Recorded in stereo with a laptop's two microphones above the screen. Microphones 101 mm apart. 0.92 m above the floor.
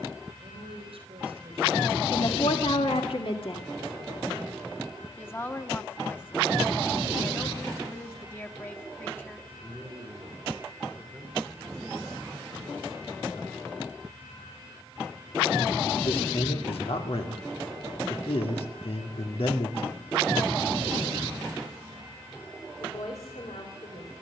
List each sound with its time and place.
0.4 s a woman speaking: 60° right (ahead or behind), 4.5 m
2.1 s a woman speaking: 60° left (ahead or behind), 2 m
5.2 s a woman speaking: 20° left (ahead or behind), 1.6 m
9.6 s a man speaking: 5° right (ahead or behind), 3 m
16.0 s a man speaking: 75° left (ahead or behind), 2 m
22.8 s a woman speaking: 80° left, 4 m